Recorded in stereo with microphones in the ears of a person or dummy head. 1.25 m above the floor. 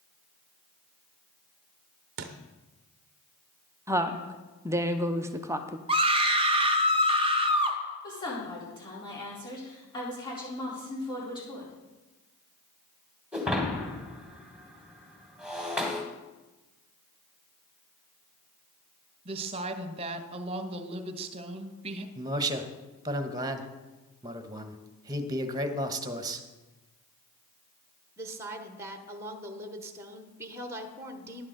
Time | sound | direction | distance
2.2 | a thud | 45° right (ahead or behind) | 0.7 m
3.9 | a woman speaking | 15° right (ahead or behind) | 0.7 m
5.9 | a scream | 25° right (ahead or behind) | 0.8 m
8.0 | a woman speaking | 25° left (ahead or behind) | 4 m
13.3 | breaking glass | centre (ahead or behind) | 1.6 m
19.2 | a woman speaking | 30° right (ahead or behind) | 1.0 m
22.1 | a man speaking | 20° right (ahead or behind) | 1.1 m
28.2 | a woman speaking | 15° right (ahead or behind) | 1.0 m